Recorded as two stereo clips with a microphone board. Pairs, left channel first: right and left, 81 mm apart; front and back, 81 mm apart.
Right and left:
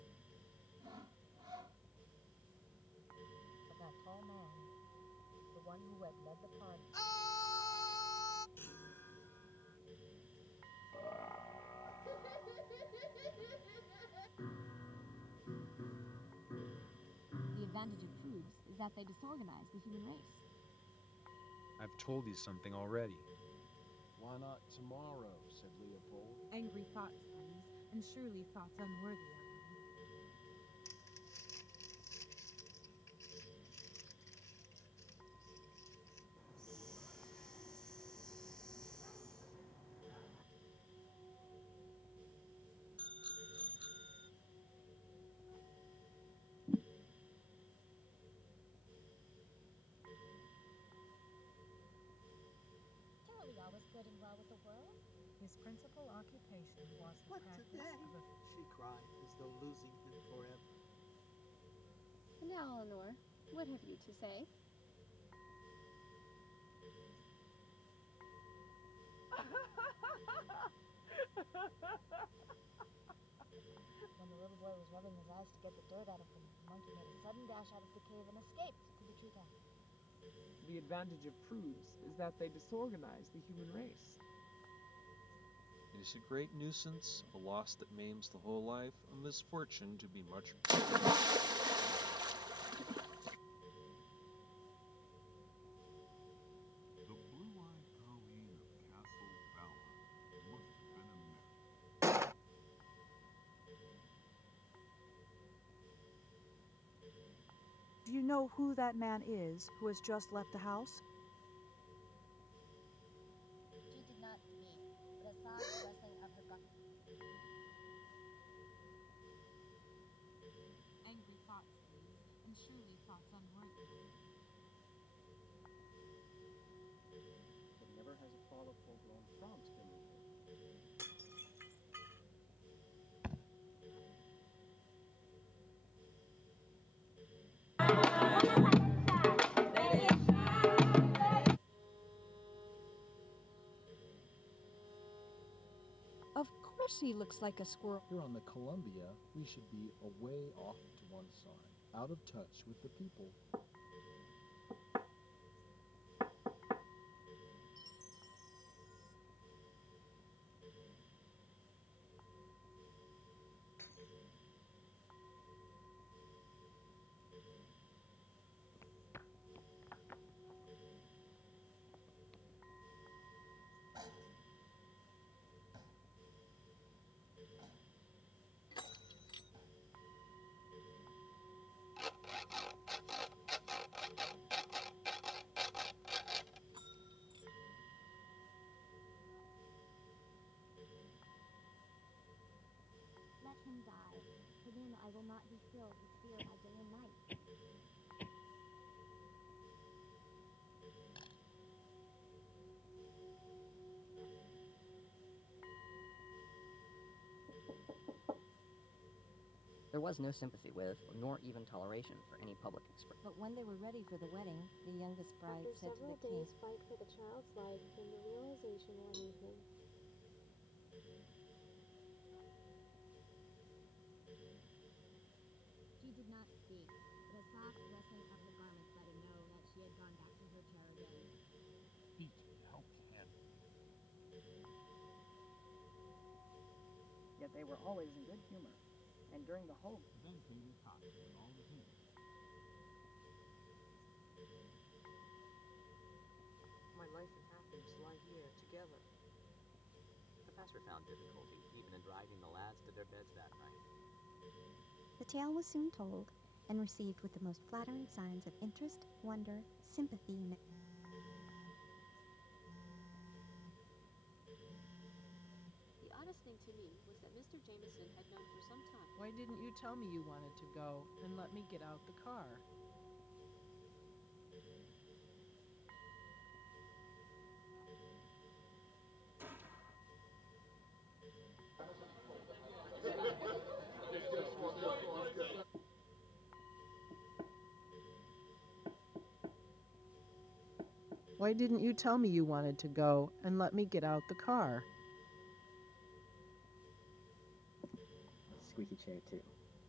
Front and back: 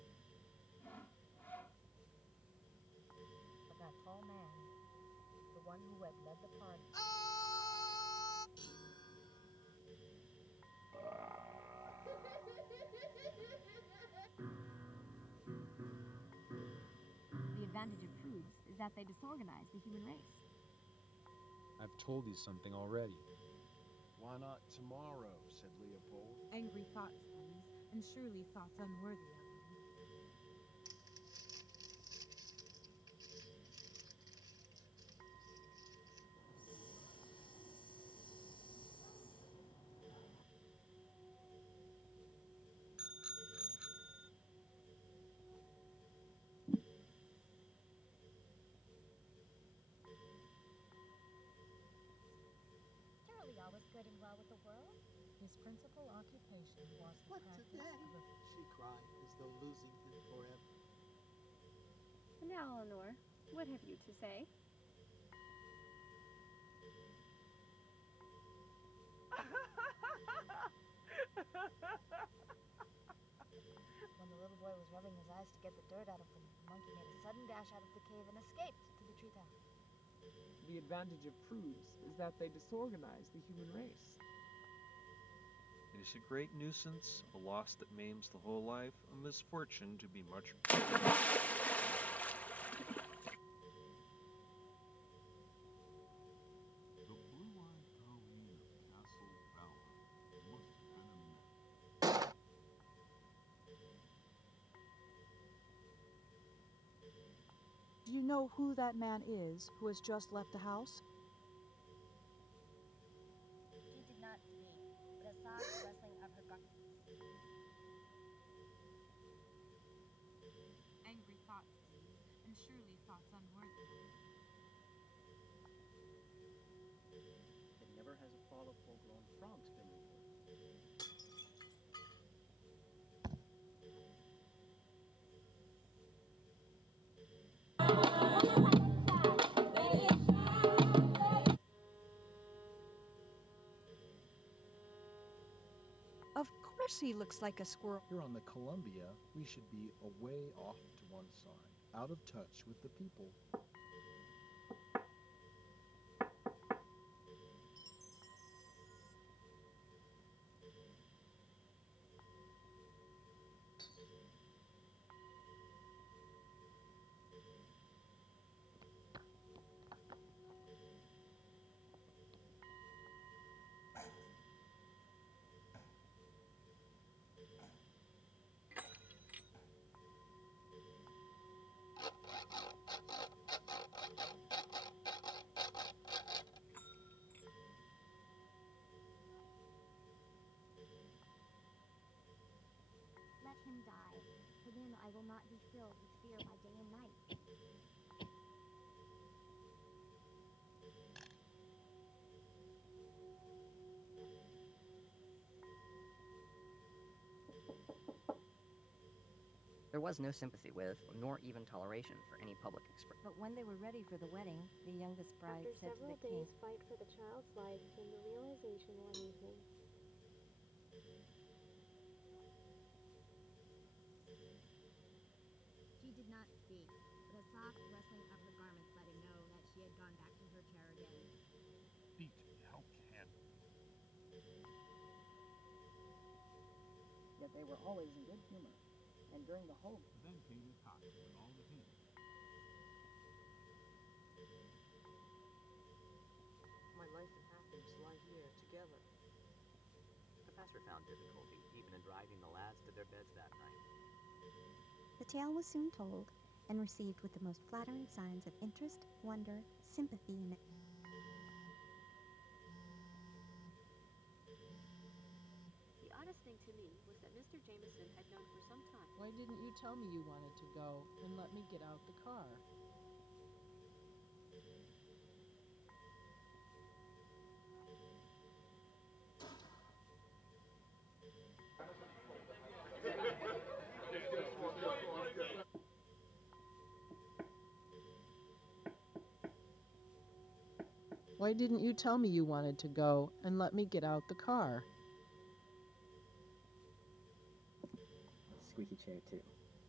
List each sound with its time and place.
0.8 s sawing: 65° left
3.7 s a woman speaking: 120° left
6.9 s a scream: 45° right
8.6 s a chime: 25° right
10.9 s laughter: 130° right
14.4 s a piano: 130° right
17.5 s a woman speaking: 70° left
21.8 s a man speaking: 175° right
24.2 s a man speaking: 100° right
26.5 s a woman speaking: 45° left
30.9 s crumpling: 145° right
36.4 s a hiss: 10° right
43.0 s a bicycle bell: 100° left
46.7 s a thud: 20° left
53.2 s a woman speaking: 105° left
55.4 s a woman speaking: 145° right
57.3 s a man speaking: 140° right
62.4 s a woman speaking: 65° right
69.3 s laughter: 100° right
74.2 s a woman speaking: 95° left
80.6 s a woman speaking: 45° right
85.9 s a man speaking: 65° left
90.6 s a splash: 70° left
97.0 s a man speaking: 30° left
102.0 s a gunshot: 140° left
108.1 s a woman speaking: 35° right
113.9 s a woman speaking: 115° right
115.6 s a gasp: 130° right
121.0 s a woman speaking: 100° right
127.8 s a man speaking: 80° right
131.0 s dishes clattering: 30° left
133.2 s a thud: 160° left
137.8 s singing: 170° right
141.7 s a violin: 110° left
146.3 s a woman speaking: 95° right
148.1 s a man speaking: 80° right
153.5 s knocking: 120° left
157.8 s a chime: 50° left
163.8 s breaking glass: 30° right
168.8 s footsteps: 145° right; by 172.6 s 175° right
173.9 s cutlery clinking: 60° left
178.7 s a bell: 110° right
182.0 s an alarm clock: straight ahead
186.7 s a bell: 70° left
193.4 s a woman speaking: 85° left
196.4 s a whoosh: 20° right
201.2 s a camera shutter: 85° right
207.5 s knocking: 85° left
209.9 s a man speaking: 95° right
213.2 s a woman speaking: 110° left
215.5 s a woman speaking: 110° right
219.1 s a cowbell: 90° left
226.0 s a woman speaking: 95° left
232.2 s a man speaking: 80° right
237.4 s a man speaking: 165° right
240.1 s a man speaking: 65° right
246.9 s a woman speaking: 135° right
250.4 s a man speaking: 125° left
255.2 s a woman speaking: 130° left
260.7 s a phone buzzing: 30° left
266.0 s a woman speaking: 115° right
269.2 s a woman speaking: 170° right
279.4 s a gunshot: 25° left
281.8 s laughter: 70° left
285.7 s knocking: 100° left
291.4 s a woman speaking: 40° left
297.8 s a squeak: 135° right